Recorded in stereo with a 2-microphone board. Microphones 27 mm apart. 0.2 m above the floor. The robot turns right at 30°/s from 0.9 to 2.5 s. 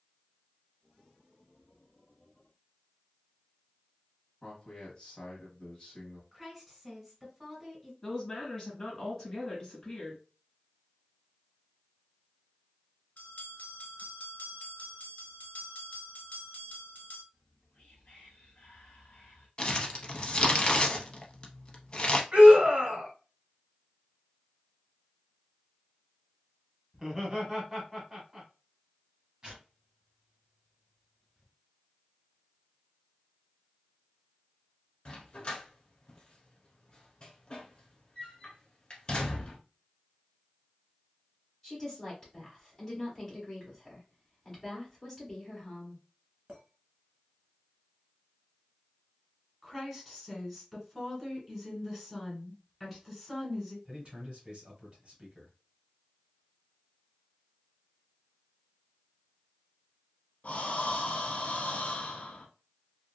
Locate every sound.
4.4 s a man speaking: 20° left (ahead or behind), 1.2 m
6.3 s a woman speaking: centre (ahead or behind), 2.0 m
8.0 s a woman speaking: 15° left (ahead or behind), 1.6 m
13.2 s a bell: 70° left (ahead or behind), 1.0 m
17.3 s whispering: 45° left (ahead or behind), 1.3 m
19.6 s crumpling: 35° left (ahead or behind), 0.6 m
22.3 s a scream: 50° right (ahead or behind), 1.5 m
26.9 s laughter: 20° right (ahead or behind), 1.1 m
29.4 s tearing paper: 25° right (ahead or behind), 1.8 m
35.0 s a dog barking: 35° left (ahead or behind), 1.0 m
41.6 s a woman speaking: 15° left (ahead or behind), 1.4 m
46.5 s a clink: 25° right (ahead or behind), 1.3 m
49.6 s a woman speaking: centre (ahead or behind), 1.8 m
53.9 s a man speaking: 40° right (ahead or behind), 1.7 m
60.4 s breathing: 65° left (ahead or behind), 0.8 m